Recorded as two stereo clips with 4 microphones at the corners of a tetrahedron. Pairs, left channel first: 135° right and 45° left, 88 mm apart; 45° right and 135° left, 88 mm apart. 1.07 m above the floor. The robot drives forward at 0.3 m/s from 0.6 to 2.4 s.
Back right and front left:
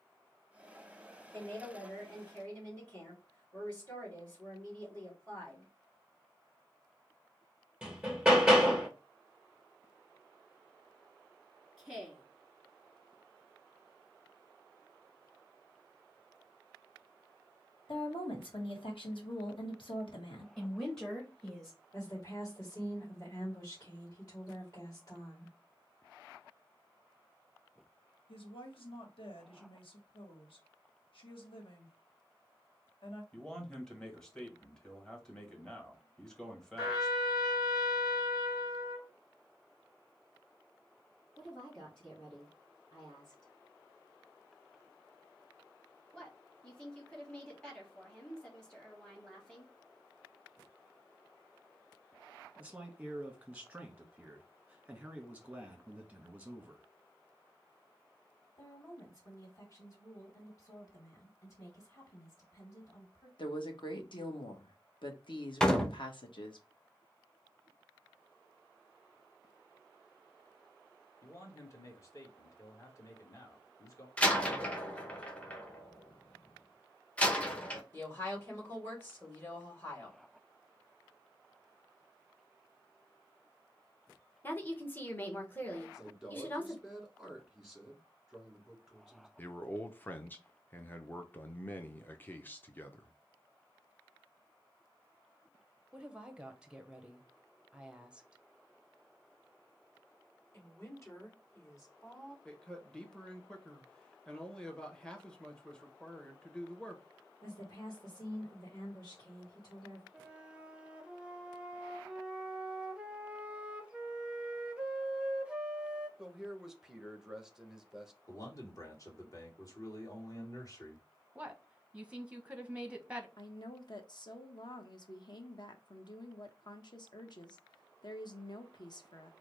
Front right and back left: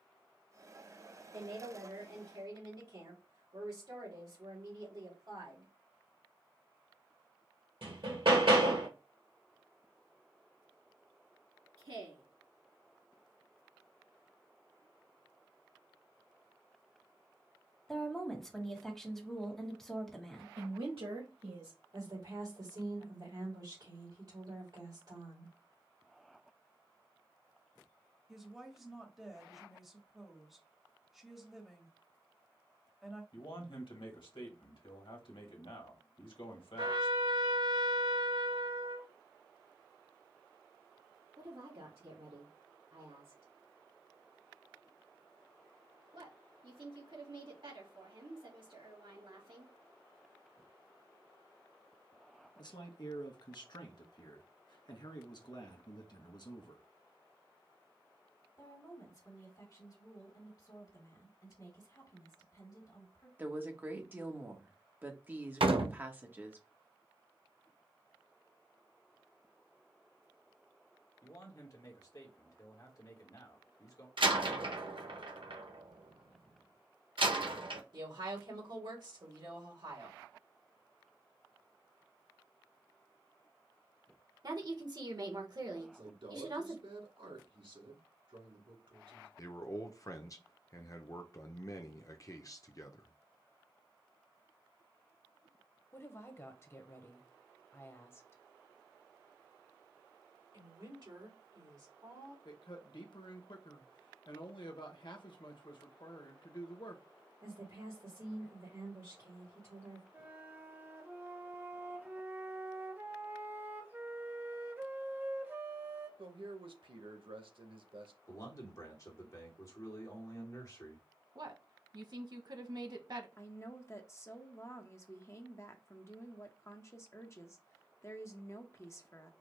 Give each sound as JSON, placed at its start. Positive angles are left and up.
{"t": 1.3, "sound": "a woman speaking", "azimuth_deg": 150, "distance_m": 1.9}
{"t": 7.8, "sound": "hammering", "azimuth_deg": 125, "distance_m": 2.0}
{"t": 11.8, "sound": "a woman speaking", "azimuth_deg": 135, "distance_m": 2.5}
{"t": 17.9, "sound": "a woman speaking", "azimuth_deg": -130, "distance_m": 1.4}
{"t": 20.6, "sound": "a woman speaking", "azimuth_deg": 140, "distance_m": 1.1}
{"t": 21.9, "sound": "a woman speaking", "azimuth_deg": 165, "distance_m": 2.0}
{"t": 28.3, "sound": "a woman speaking", "azimuth_deg": -140, "distance_m": 1.3}
{"t": 33.3, "sound": "a man speaking", "azimuth_deg": -55, "distance_m": 1.5}
{"t": 36.8, "sound": "a trumpet", "azimuth_deg": 135, "distance_m": 2.5}
{"t": 41.4, "sound": "a woman speaking", "azimuth_deg": 145, "distance_m": 1.8}
{"t": 46.1, "sound": "a woman speaking", "azimuth_deg": 145, "distance_m": 2.0}
{"t": 52.6, "sound": "a man speaking", "azimuth_deg": -25, "distance_m": 1.1}
{"t": 58.6, "sound": "a woman speaking", "azimuth_deg": -85, "distance_m": 2.0}
{"t": 63.4, "sound": "a woman speaking", "azimuth_deg": -155, "distance_m": 0.9}
{"t": 65.6, "sound": "a door slam", "azimuth_deg": 140, "distance_m": 0.6}
{"t": 71.2, "sound": "a man speaking", "azimuth_deg": -85, "distance_m": 1.2}
{"t": 74.2, "sound": "a door slam", "azimuth_deg": 150, "distance_m": 0.8}
{"t": 77.9, "sound": "a woman speaking", "azimuth_deg": 160, "distance_m": 2.0}
{"t": 84.4, "sound": "a woman speaking", "azimuth_deg": 160, "distance_m": 1.1}
{"t": 85.8, "sound": "a man speaking", "azimuth_deg": 135, "distance_m": 2.0}
{"t": 89.4, "sound": "a man speaking", "azimuth_deg": -75, "distance_m": 0.5}
{"t": 95.9, "sound": "a woman speaking", "azimuth_deg": -25, "distance_m": 0.7}
{"t": 100.5, "sound": "a woman speaking", "azimuth_deg": 165, "distance_m": 2.0}
{"t": 102.5, "sound": "a man speaking", "azimuth_deg": -55, "distance_m": 0.9}
{"t": 107.4, "sound": "a woman speaking", "azimuth_deg": 175, "distance_m": 1.8}
{"t": 110.1, "sound": "a flute", "azimuth_deg": 110, "distance_m": 0.7}
{"t": 116.2, "sound": "a man speaking", "azimuth_deg": 130, "distance_m": 0.7}
{"t": 118.3, "sound": "a man speaking", "azimuth_deg": -90, "distance_m": 1.5}
{"t": 121.3, "sound": "a woman speaking", "azimuth_deg": 120, "distance_m": 0.8}
{"t": 123.4, "sound": "a woman speaking", "azimuth_deg": -100, "distance_m": 0.7}